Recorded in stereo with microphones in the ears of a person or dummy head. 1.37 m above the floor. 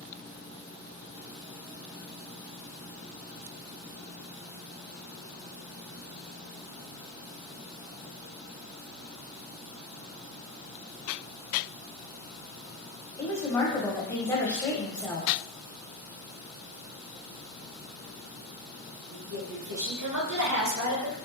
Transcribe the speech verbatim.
It was remarkable that things ever straightened themselves. Did the fishing come up to the house right at the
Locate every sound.
13.2 s a woman speaking: 15° left (ahead or behind), 0.8 m
19.1 s a woman speaking: 65° right (ahead or behind), 1.1 m